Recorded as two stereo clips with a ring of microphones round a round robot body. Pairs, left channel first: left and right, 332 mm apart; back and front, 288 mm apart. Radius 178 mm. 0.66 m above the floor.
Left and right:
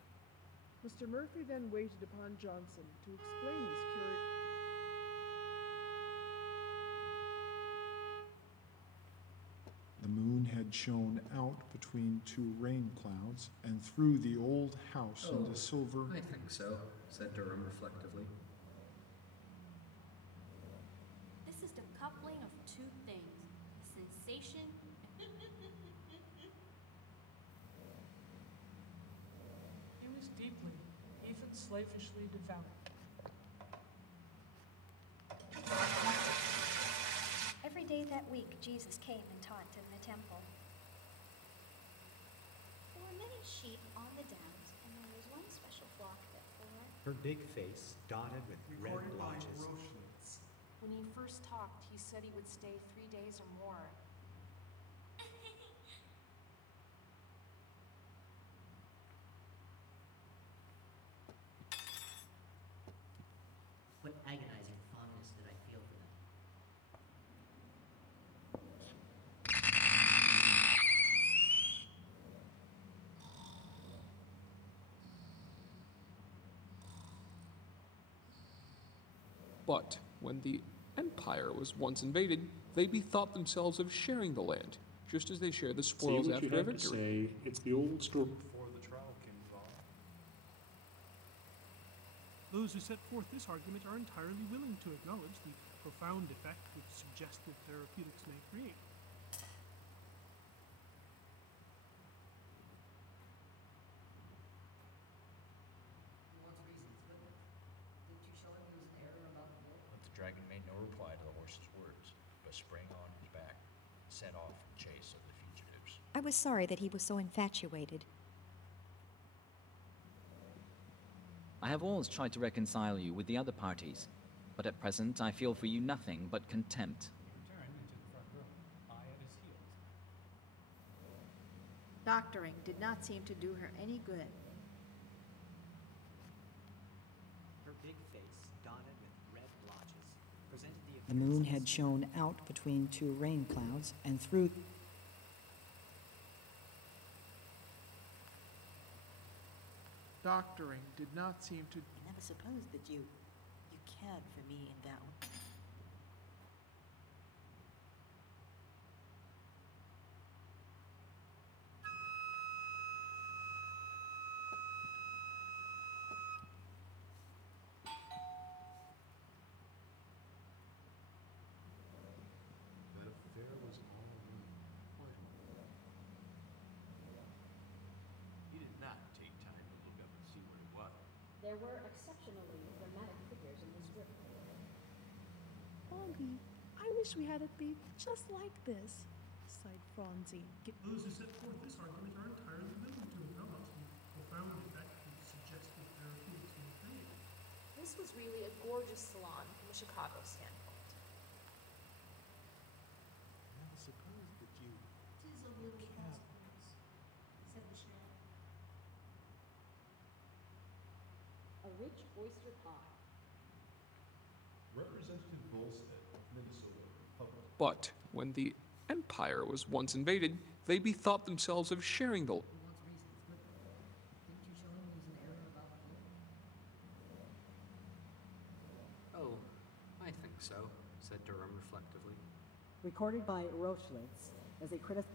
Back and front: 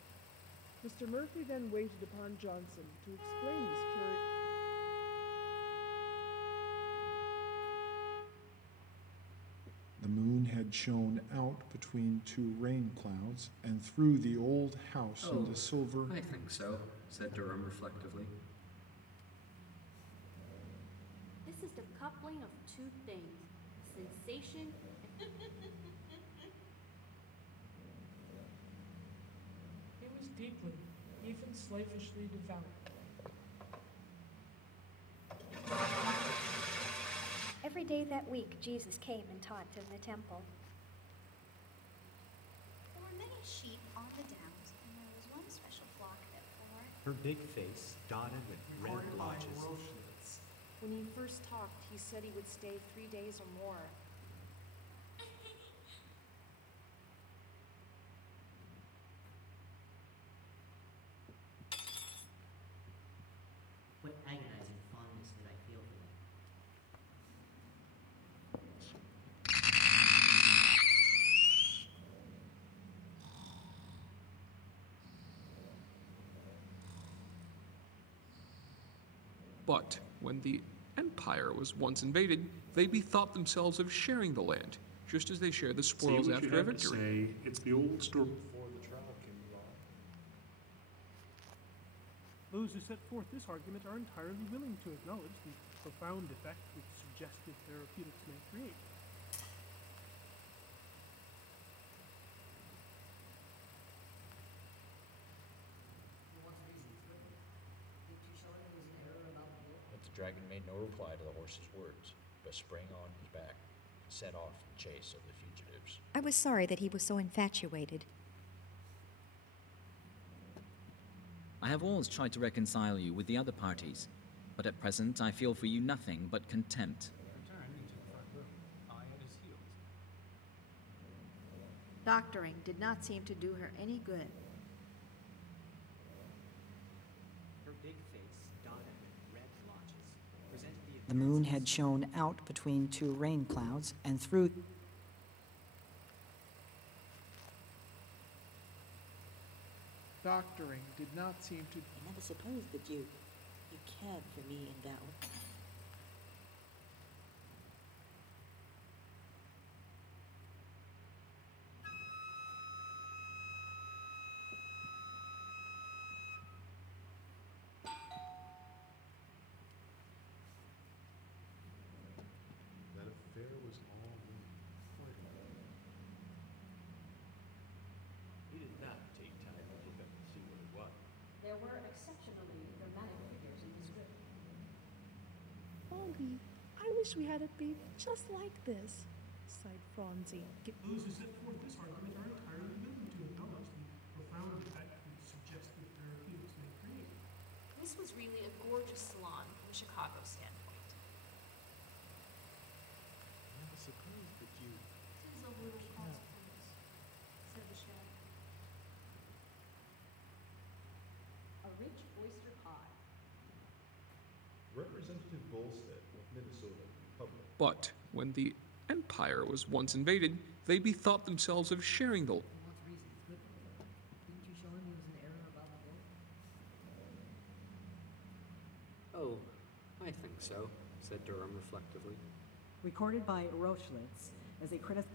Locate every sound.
0.8 s a woman speaking: 135° left, 0.6 m
3.2 s a violin: 145° right, 1.0 m
10.0 s a man speaking: 45° left, 0.8 m
15.2 s a man speaking: 150° left, 7 m
21.5 s a woman speaking: 85° right, 2.5 m
25.2 s laughter: 160° right, 6 m
30.0 s a woman speaking: 70° right, 2.5 m
32.9 s a toilet flushing: 95° right, 1.6 m
37.6 s a woman speaking: 85° left, 1.9 m
43.0 s a woman speaking: 165° right, 3 m
47.0 s a man speaking: 150° left, 2 m
48.7 s a man speaking: 155° right, 6 m
50.8 s a woman speaking: 120° left, 2.5 m
55.2 s a giggle: 125° right, 4 m
61.7 s cutlery clinking: 105° left, 1.1 m
64.0 s a man speaking: 85° right, 7.5 m
66.9 s writing: 175° left, 1.3 m
73.2 s snoring: 55° right, 7.5 m
79.7 s a man speaking: 15° left, 0.7 m
86.0 s a man speaking: 20° right, 1.6 m
88.3 s a man speaking: 65° right, 3.5 m
92.5 s a man speaking: 100° right, 0.7 m
99.3 s tapping: 175° right, 8 m
106.3 s a man speaking: 135° right, 5.5 m
109.9 s a man speaking: 105° left, 2.5 m
116.1 s a woman speaking: 145° left, 0.5 m
121.6 s a man speaking: 175° right, 0.6 m
127.3 s a man speaking: 160° left, 3.5 m
132.1 s a woman speaking: 140° left, 1.3 m
137.7 s a man speaking: 55° right, 2.5 m
141.1 s a man speaking: 90° left, 0.6 m
143.5 s knocking: 140° left, 6.5 m
150.2 s a woman speaking: 125° right, 0.9 m
152.0 s a man speaking: 70° left, 1.4 m
155.2 s cutlery clinking: straight behind, 5.5 m
161.8 s a flute: 115° right, 1.7 m
167.7 s a doorbell: 90° right, 2.5 m
172.9 s a man speaking: 130° right, 3 m
178.5 s a man speaking: 115° right, 2.5 m
181.4 s a woman speaking: 165° right, 3.5 m
185.9 s a woman speaking: 45° left, 0.6 m
190.8 s a man speaking: 45° right, 6.5 m
197.8 s a woman speaking: 170° left, 3 m
203.5 s a man speaking: 140° left, 1.7 m
205.2 s a woman speaking: 155° right, 6 m
211.6 s a woman speaking: 160° right, 2.5 m
214.7 s a man speaking: 90° right, 3.5 m
217.6 s a man speaking: straight ahead, 0.6 m
222.5 s a man speaking: 160° left, 6.5 m
229.1 s a man speaking: 115° left, 2.5 m
232.8 s a man speaking: 165° left, 0.9 m